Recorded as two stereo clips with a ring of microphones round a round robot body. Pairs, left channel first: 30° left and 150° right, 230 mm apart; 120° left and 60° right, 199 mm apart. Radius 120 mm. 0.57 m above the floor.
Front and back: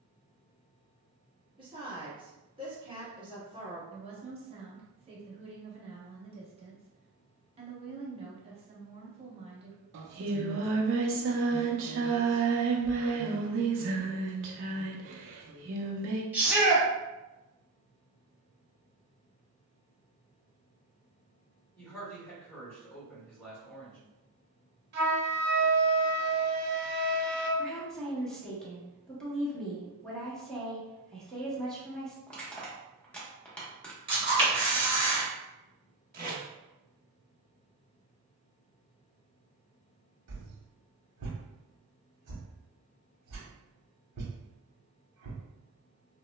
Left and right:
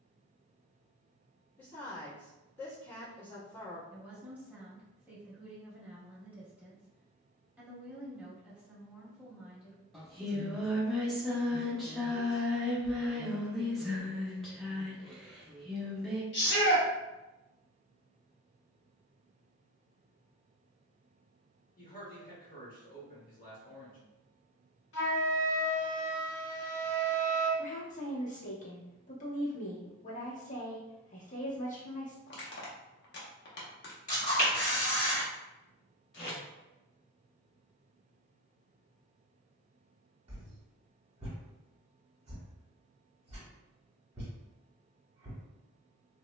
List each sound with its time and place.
1.6 s a woman speaking: straight behind, 1.1 m
3.9 s a woman speaking: 135° right, 0.8 m
9.9 s singing: 150° right, 0.6 m
16.3 s a shout: 130° left, 1.1 m
21.8 s a man speaking: 105° left, 1.1 m
24.9 s a flute: 160° left, 0.7 m
27.6 s a woman speaking: 115° left, 0.9 m
32.3 s crushing: 115° left, 0.7 m
34.1 s a camera shutter: 150° left, 1.6 m
36.1 s tape being pulled: 160° left, 0.8 m
40.3 s a whoosh: 125° right, 0.8 m